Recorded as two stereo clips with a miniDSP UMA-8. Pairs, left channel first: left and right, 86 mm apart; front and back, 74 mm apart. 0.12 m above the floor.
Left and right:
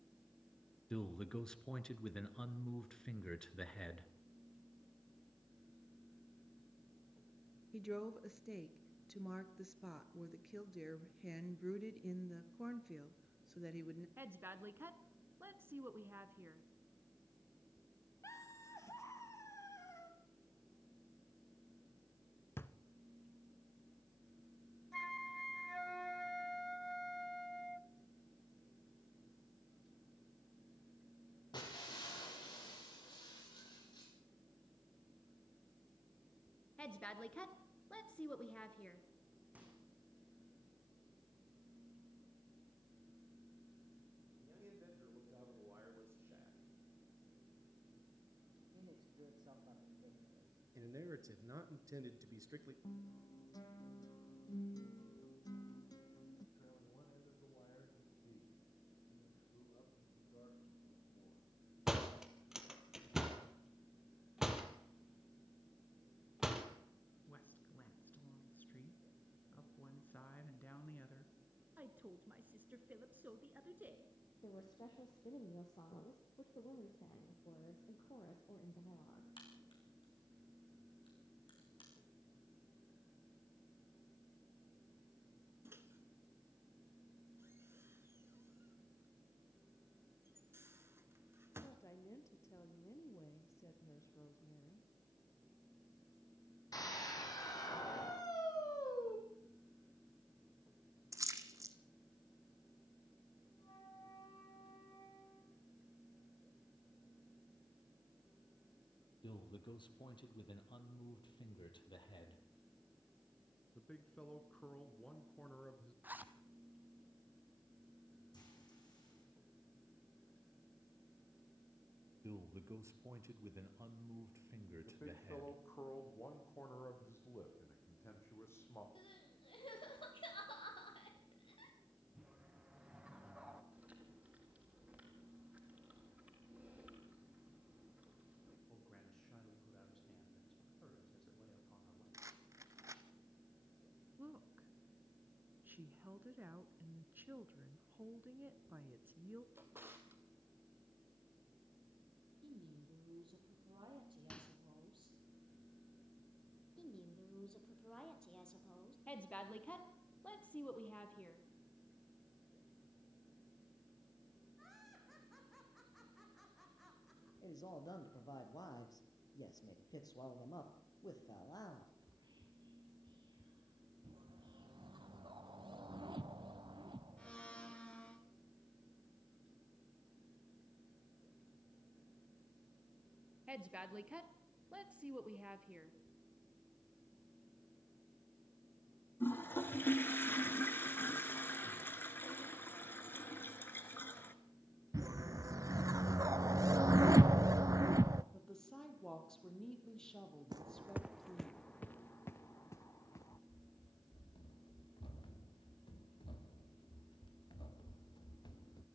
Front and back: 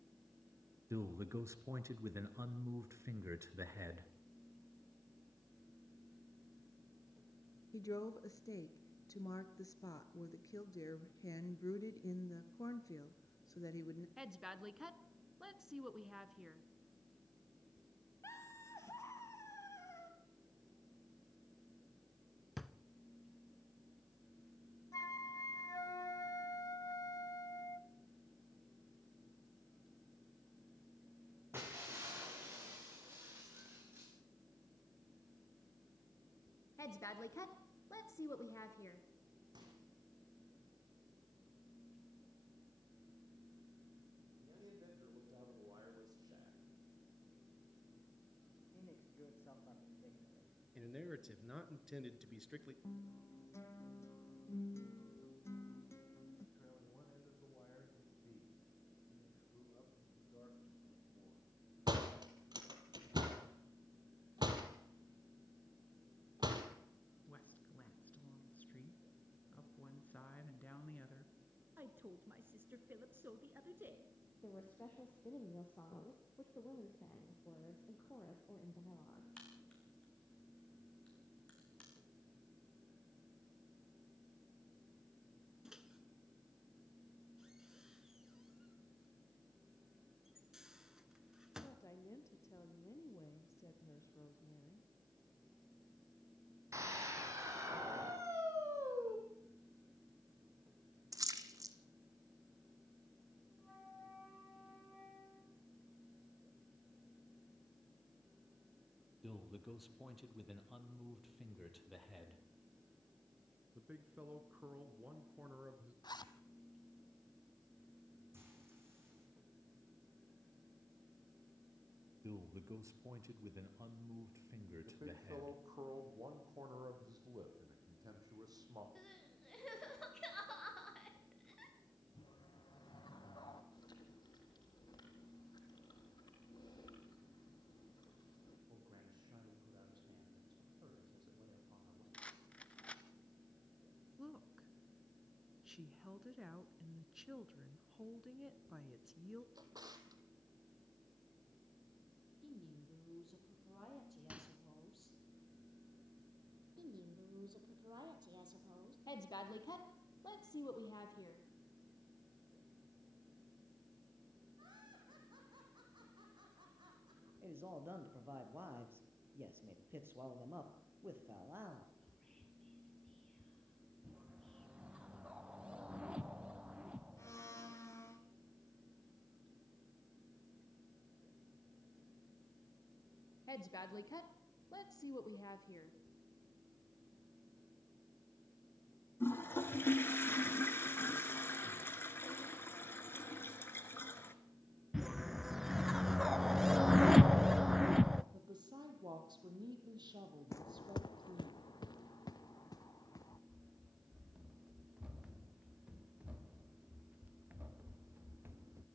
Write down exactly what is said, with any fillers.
Still, the ghost pointed with an unmoved finger to the head. He drove a stake to mark the spot where the killdeer hen brooded in the cornfield so that he wouldn't... Head's badly cut. Let's see what we have here. Head's badly cut. Let's see what we have here. The young inventor looked out of the wireless shack. Phoenix drew itself up indignantly. In a narrative not intended to be strictly... Trailing one end of the wire to the teeth, Phoenix flew up into the darkness once more. West glanced along the street, up one side and down the other. I told my sister Philip so the other day. There were special spinning wheel songs, which the women sang with words in chorus or in dialogue. What I meant to tell you anyway, said Nurse Rosemary. Still, the ghost pointed with an unmoved finger to the head. The big fellow curled one corner of his... Still, the ghost pointed with an unmoved finger to the head. The big fellow curled one corner of his lip in a contemptuous smile. Look, she held it out and the children holding it by its yield. You mean the rules of propriety, I suppose. You mean the rules of propriety, I suppose. Head's badly cut. Let's see what we have here. It is all done to provide wives. Yes, may the pit swallow them up with foul out. Head's badly cut. Let's see what we have here. But the sidewalks were neatly shoveled with swept clean.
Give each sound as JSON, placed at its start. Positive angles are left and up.
{"t": 0.9, "sound": "a man speaking", "azimuth_deg": 170, "distance_m": 1.6}
{"t": 7.7, "sound": "a woman speaking", "azimuth_deg": -5, "distance_m": 1.6}
{"t": 14.2, "sound": "a woman speaking", "azimuth_deg": -105, "distance_m": 1.2}
{"t": 18.2, "sound": "laughter", "azimuth_deg": 45, "distance_m": 2.5}
{"t": 22.6, "sound": "a drawer", "azimuth_deg": 85, "distance_m": 0.7}
{"t": 24.9, "sound": "a flute", "azimuth_deg": 5, "distance_m": 0.6}
{"t": 31.5, "sound": "breaking glass", "azimuth_deg": 120, "distance_m": 7.5}
{"t": 36.8, "sound": "a woman speaking", "azimuth_deg": 20, "distance_m": 2.0}
{"t": 39.5, "sound": "a microwave", "azimuth_deg": -160, "distance_m": 5.5}
{"t": 44.4, "sound": "a man speaking", "azimuth_deg": -150, "distance_m": 7.0}
{"t": 48.6, "sound": "a man speaking", "azimuth_deg": -60, "distance_m": 5.0}
{"t": 50.8, "sound": "a man speaking", "azimuth_deg": -100, "distance_m": 2.0}
{"t": 52.8, "sound": "a guitar", "azimuth_deg": 50, "distance_m": 1.1}
{"t": 56.5, "sound": "a man speaking", "azimuth_deg": 65, "distance_m": 8.0}
{"t": 61.9, "sound": "a door slam", "azimuth_deg": -175, "distance_m": 3.0}
{"t": 67.3, "sound": "a woman speaking", "azimuth_deg": 45, "distance_m": 1.8}
{"t": 71.8, "sound": "a woman speaking", "azimuth_deg": -140, "distance_m": 1.4}
{"t": 74.4, "sound": "a woman speaking", "azimuth_deg": 65, "distance_m": 2.5}
{"t": 79.4, "sound": "a crack", "azimuth_deg": 75, "distance_m": 6.0}
{"t": 85.7, "sound": "a microwave", "azimuth_deg": -105, "distance_m": 1.2}
{"t": 91.6, "sound": "a woman speaking", "azimuth_deg": 40, "distance_m": 3.0}
{"t": 96.7, "sound": "a scream", "azimuth_deg": 130, "distance_m": 5.0}
{"t": 101.1, "sound": "a splash", "azimuth_deg": -140, "distance_m": 1.5}
{"t": 103.6, "sound": "a flute", "azimuth_deg": 95, "distance_m": 5.5}
{"t": 109.2, "sound": "a man speaking", "azimuth_deg": 90, "distance_m": 3.0}
{"t": 113.8, "sound": "a man speaking", "azimuth_deg": 155, "distance_m": 1.6}
{"t": 116.0, "sound": "a zipper", "azimuth_deg": -20, "distance_m": 1.1}
{"t": 118.3, "sound": "frying", "azimuth_deg": 125, "distance_m": 7.5}
{"t": 122.2, "sound": "a man speaking", "azimuth_deg": -140, "distance_m": 2.0}
{"t": 124.9, "sound": "a man speaking", "azimuth_deg": 150, "distance_m": 4.5}
{"t": 128.9, "sound": "crying", "azimuth_deg": 85, "distance_m": 5.0}
{"t": 132.2, "sound": "a whoosh", "azimuth_deg": -10, "distance_m": 3.0}
{"t": 133.7, "sound": "chewing", "azimuth_deg": -15, "distance_m": 4.0}
{"t": 138.7, "sound": "a man speaking", "azimuth_deg": 175, "distance_m": 5.5}
{"t": 142.1, "sound": "a rattle", "azimuth_deg": -65, "distance_m": 1.2}
{"t": 144.2, "sound": "a woman speaking", "azimuth_deg": -100, "distance_m": 1.1}
{"t": 149.6, "sound": "a drawer", "azimuth_deg": -150, "distance_m": 2.5}
{"t": 152.4, "sound": "a woman speaking", "azimuth_deg": -90, "distance_m": 3.5}
{"t": 154.3, "sound": "a microwave", "azimuth_deg": 145, "distance_m": 1.0}
{"t": 156.8, "sound": "a woman speaking", "azimuth_deg": 170, "distance_m": 4.0}
{"t": 159.1, "sound": "a woman speaking", "azimuth_deg": 20, "distance_m": 3.0}
{"t": 164.6, "sound": "laughter", "azimuth_deg": 180, "distance_m": 6.0}
{"t": 167.4, "sound": "a man speaking", "azimuth_deg": 125, "distance_m": 3.5}
{"t": 172.0, "sound": "whispering", "azimuth_deg": -80, "distance_m": 3.5}
{"t": 174.0, "sound": "a whoosh", "azimuth_deg": -105, "distance_m": 0.7}
{"t": 177.2, "sound": "a blender", "azimuth_deg": 20, "distance_m": 2.0}
{"t": 183.5, "sound": "a woman speaking", "azimuth_deg": -15, "distance_m": 1.9}
{"t": 189.2, "sound": "a toilet flushing", "azimuth_deg": 40, "distance_m": 1.5}
{"t": 194.9, "sound": "a whoosh", "azimuth_deg": -95, "distance_m": 0.6}
{"t": 198.3, "sound": "a woman speaking", "azimuth_deg": 175, "distance_m": 4.5}
{"t": 200.5, "sound": "footsteps", "azimuth_deg": -50, "distance_m": 0.5}
{"t": 203.5, "sound": "running footsteps", "azimuth_deg": 100, "distance_m": 4.5}